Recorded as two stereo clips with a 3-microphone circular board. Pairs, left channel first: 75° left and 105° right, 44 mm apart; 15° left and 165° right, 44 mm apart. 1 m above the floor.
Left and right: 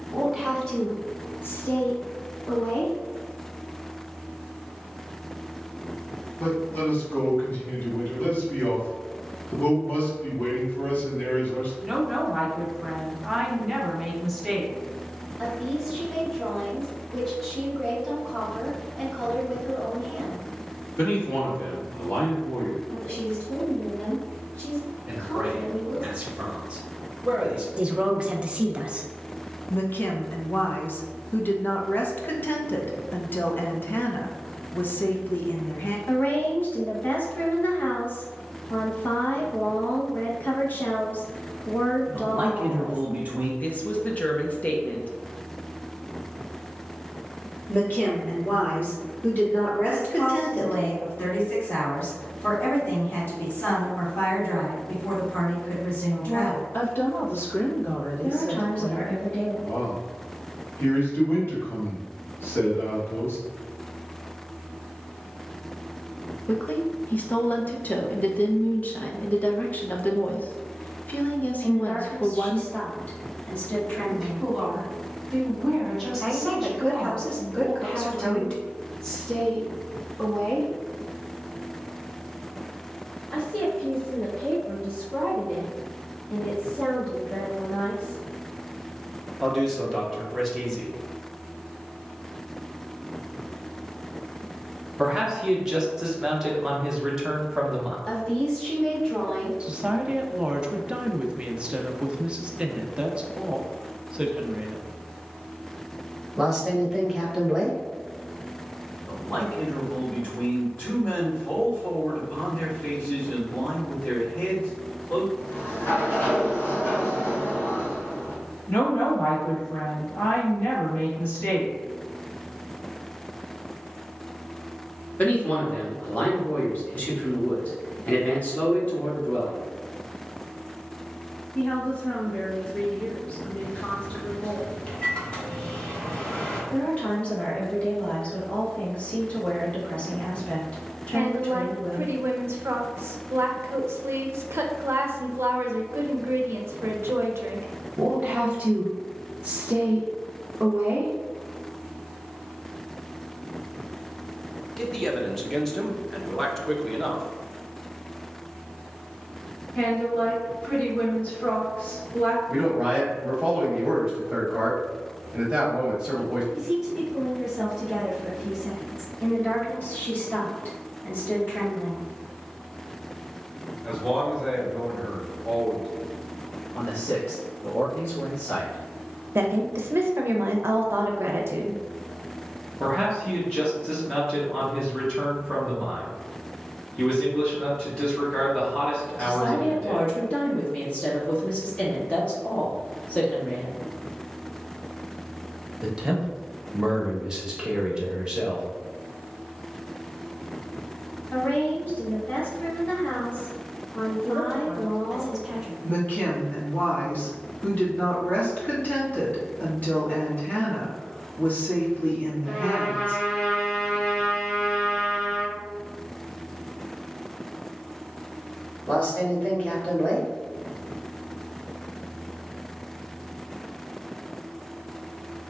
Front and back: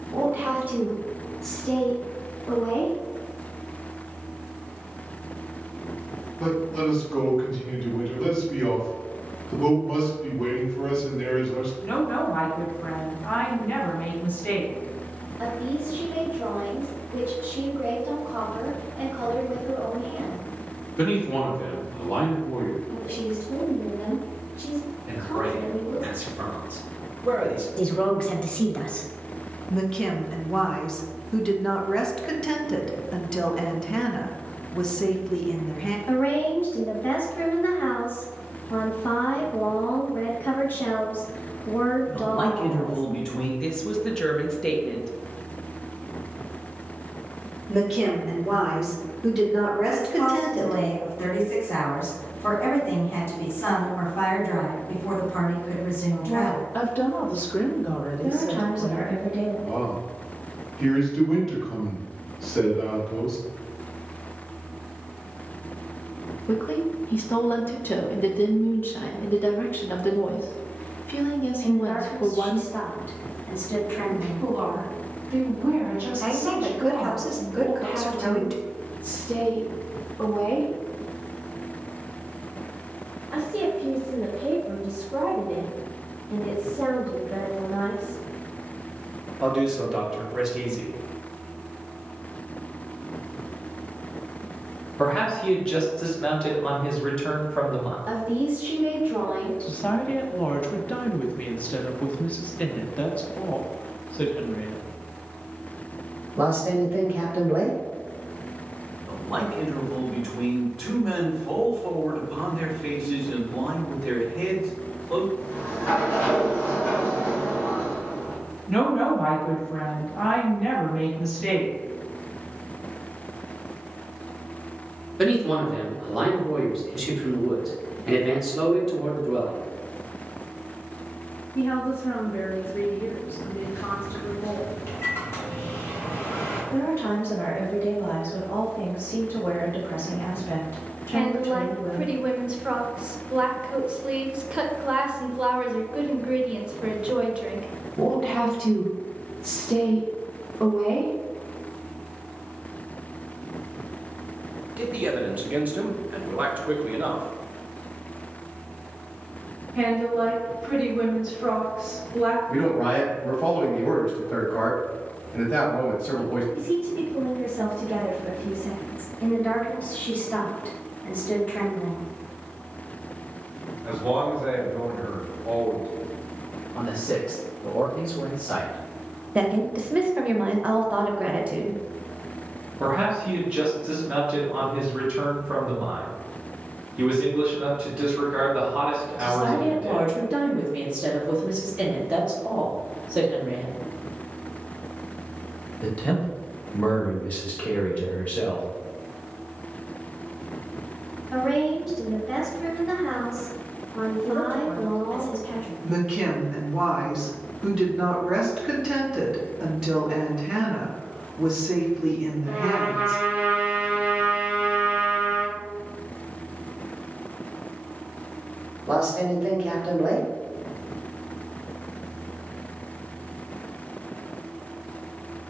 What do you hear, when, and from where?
0.1 s a woman speaking: 165° left, 1.3 m; by 3.0 s 50° left, 1.8 m
6.4 s a man speaking: 80° left, 1.0 m
11.8 s a woman speaking: 15° right, 0.9 m
15.4 s a woman speaking: 150° left, 1.7 m
21.0 s a man speaking: 55° left, 1.8 m
22.9 s a woman speaking: 40° left, 1.6 m
25.1 s a man speaking: 170° right, 0.9 m
27.8 s a woman speaking: 45° right, 0.6 m
29.7 s a woman speaking: 85° left, 0.6 m
36.1 s a woman speaking: 40° left, 0.8 m
42.1 s a man speaking: 60° right, 0.5 m
43.6 s a woman speaking: 80° left, 0.6 m
47.7 s a woman speaking: 115° left, 1.7 m
49.9 s a woman speaking: 40° left, 1.7 m
56.3 s a woman speaking: 50° left, 1.0 m
58.2 s a woman speaking: 120° left, 0.9 m
59.6 s a man speaking: 95° left, 1.3 m
66.5 s a woman speaking: 35° left, 0.6 m
71.6 s a woman speaking: 35° left, 1.3 m
74.1 s a woman speaking: 155° left, 1.7 m
76.2 s a woman speaking: 95° left, 0.8 m
77.5 s a woman speaking: 10° left, 0.9 m
83.3 s a woman speaking: 120° left, 1.1 m
89.4 s a man speaking: 140° left, 0.8 m
95.0 s a man speaking: 35° right, 0.9 m
98.1 s a woman speaking: 145° left, 1.3 m
99.6 s a woman speaking: 40° right, 0.6 m
106.4 s a man speaking: 165° left, 1.1 m
109.0 s a man speaking: 105° left, 1.9 m
115.4 s a sliding door: 60° left, 1.6 m
118.7 s a woman speaking: 95° left, 1.6 m
125.2 s a man speaking: 105° left, 1.2 m
131.6 s a woman speaking: 15° left, 0.8 m
133.6 s a microwave: 10° left, 1.4 m
136.7 s a woman speaking: 15° left, 1.5 m
141.1 s a woman speaking: 105° right, 0.5 m
148.0 s a woman speaking: 65° right, 0.6 m
154.8 s a man speaking: 150° left, 0.6 m
159.8 s a woman speaking: 125° left, 1.9 m
162.5 s a man speaking: 35° right, 1.0 m
166.5 s a woman speaking: 175° left, 1.0 m
169.2 s a woman speaking: 55° left, 1.2 m
173.8 s a man speaking: 145° left, 1.8 m
176.7 s a man speaking: 80° left, 1.1 m
179.3 s a woman speaking: 110° right, 0.6 m
182.8 s a man speaking: 135° left, 0.8 m
189.2 s a woman speaking: 130° left, 1.6 m
195.8 s a man speaking: 35° right, 1.0 m
201.3 s a woman speaking: 110° left, 1.1 m
204.2 s a woman speaking: 30° right, 1.0 m
205.8 s a woman speaking: 120° left, 1.5 m
212.4 s a trumpet: 155° left, 0.9 m
218.9 s a man speaking: 125° left, 1.6 m